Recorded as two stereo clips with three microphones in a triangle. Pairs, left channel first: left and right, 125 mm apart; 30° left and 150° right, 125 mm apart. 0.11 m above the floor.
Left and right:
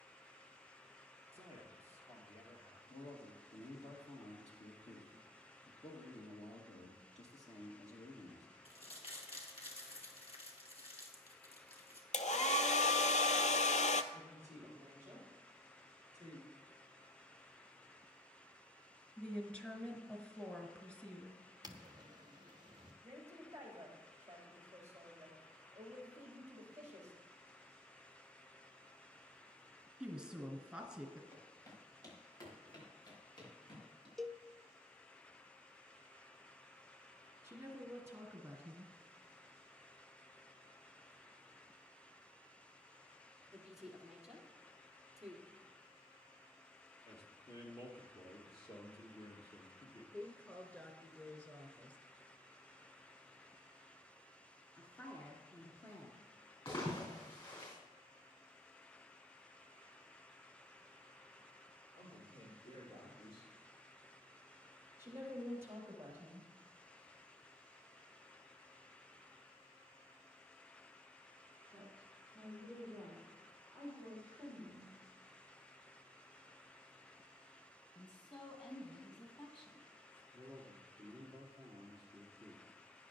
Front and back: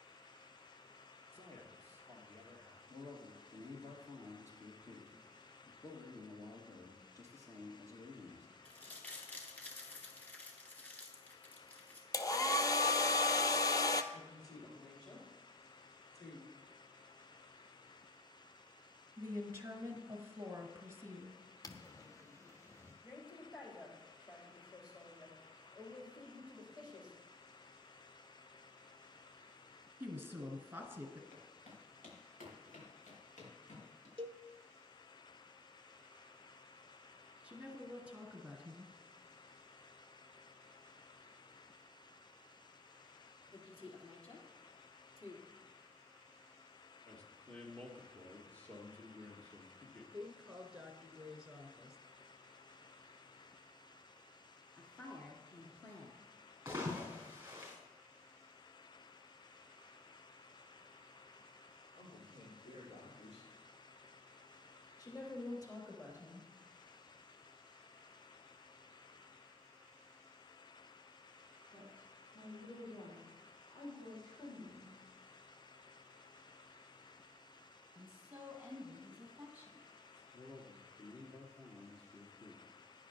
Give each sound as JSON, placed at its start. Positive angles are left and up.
{"t": 1.3, "sound": "a man speaking", "azimuth_deg": 95, "distance_m": 2.5}
{"t": 2.9, "sound": "a man speaking", "azimuth_deg": 90, "distance_m": 3.0}
{"t": 8.7, "sound": "crumpling", "azimuth_deg": 105, "distance_m": 2.0}
{"t": 12.1, "sound": "a hair dryer", "azimuth_deg": 85, "distance_m": 0.6}
{"t": 14.1, "sound": "a woman speaking", "azimuth_deg": -20, "distance_m": 4.0}
{"t": 19.2, "sound": "a woman speaking", "azimuth_deg": 165, "distance_m": 1.2}
{"t": 21.6, "sound": "footsteps", "azimuth_deg": -30, "distance_m": 1.1}
{"t": 23.0, "sound": "a woman speaking", "azimuth_deg": -20, "distance_m": 5.0}
{"t": 30.0, "sound": "a woman speaking", "azimuth_deg": -155, "distance_m": 1.3}
{"t": 31.3, "sound": "footsteps", "azimuth_deg": 25, "distance_m": 6.0}
{"t": 34.2, "sound": "a cowbell", "azimuth_deg": 180, "distance_m": 0.6}
{"t": 37.4, "sound": "a woman speaking", "azimuth_deg": -95, "distance_m": 1.4}
{"t": 43.5, "sound": "a woman speaking", "azimuth_deg": -5, "distance_m": 3.5}
{"t": 47.0, "sound": "a man speaking", "azimuth_deg": 100, "distance_m": 2.0}
{"t": 50.1, "sound": "a woman speaking", "azimuth_deg": 135, "distance_m": 1.3}
{"t": 54.8, "sound": "a woman speaking", "azimuth_deg": 60, "distance_m": 1.5}
{"t": 56.6, "sound": "a splash", "azimuth_deg": 140, "distance_m": 4.5}
{"t": 61.9, "sound": "a man speaking", "azimuth_deg": 45, "distance_m": 5.5}
{"t": 65.0, "sound": "a woman speaking", "azimuth_deg": -25, "distance_m": 3.0}
{"t": 71.7, "sound": "a woman speaking", "azimuth_deg": 10, "distance_m": 6.0}
{"t": 78.0, "sound": "a woman speaking", "azimuth_deg": 140, "distance_m": 3.0}
{"t": 80.3, "sound": "a man speaking", "azimuth_deg": 5, "distance_m": 1.9}